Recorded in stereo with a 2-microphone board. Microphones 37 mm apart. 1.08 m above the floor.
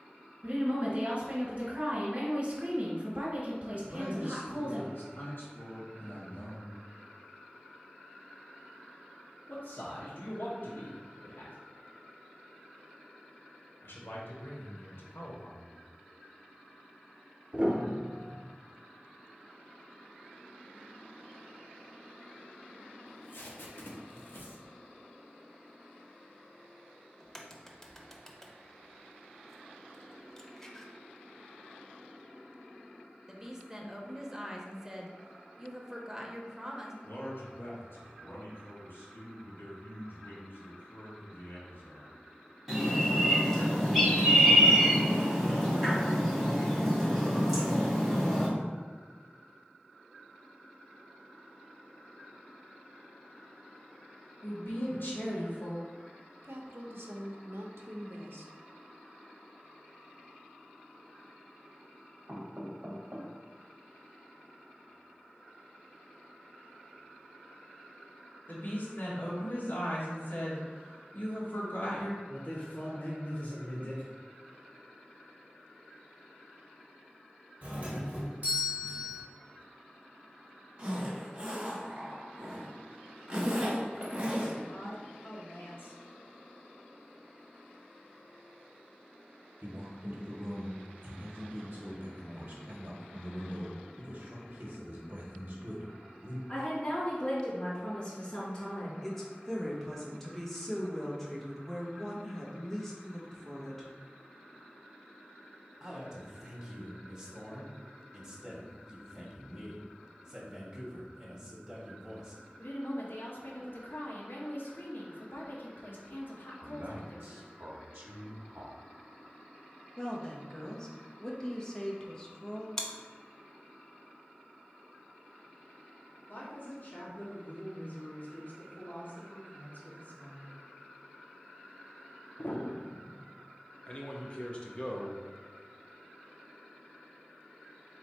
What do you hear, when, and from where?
0.4 s a woman speaking: 30° right (ahead or behind), 1.1 m
3.8 s a man speaking: 65° left (ahead or behind), 1.6 m
9.5 s a man speaking: 70° left (ahead or behind), 1.0 m
13.8 s a man speaking: 80° left, 1.1 m
17.5 s a piano: 30° right (ahead or behind), 0.8 m
23.1 s tape being pulled: 70° left (ahead or behind), 0.9 m
27.2 s a crack: 15° left (ahead or behind), 0.5 m
33.3 s a woman speaking: 10° right (ahead or behind), 0.7 m
37.0 s a man speaking: 80° left, 1.9 m
42.7 s a bird: centre (ahead or behind), 2.0 m
54.4 s a woman speaking: 65° left (ahead or behind), 1.6 m
56.4 s a woman speaking: 75° right (ahead or behind), 0.7 m
62.3 s knocking: 55° right (ahead or behind), 1.1 m
68.5 s a woman speaking: 55° left (ahead or behind), 1.5 m
72.3 s a man speaking: 40° left (ahead or behind), 0.8 m
77.6 s a doorbell: 40° right (ahead or behind), 1.2 m
80.8 s a zipper: 30° right (ahead or behind), 1.2 m
84.6 s a woman speaking: 75° left (ahead or behind), 1.1 m
89.6 s a man speaking: 55° right (ahead or behind), 0.8 m
96.5 s a woman speaking: 25° left (ahead or behind), 1.9 m
99.0 s a woman speaking: 5° left (ahead or behind), 1.2 m
105.8 s a man speaking: 25° right (ahead or behind), 0.8 m
112.6 s a woman speaking: 65° left (ahead or behind), 0.9 m
116.6 s a man speaking: 65° right (ahead or behind), 0.7 m
120.0 s a woman speaking: 20° left (ahead or behind), 0.8 m
122.8 s chewing: 15° left (ahead or behind), 0.5 m
126.3 s a woman speaking: 50° left (ahead or behind), 1.7 m
132.4 s a piano: 60° left (ahead or behind), 0.6 m
133.9 s a man speaking: 30° left (ahead or behind), 0.8 m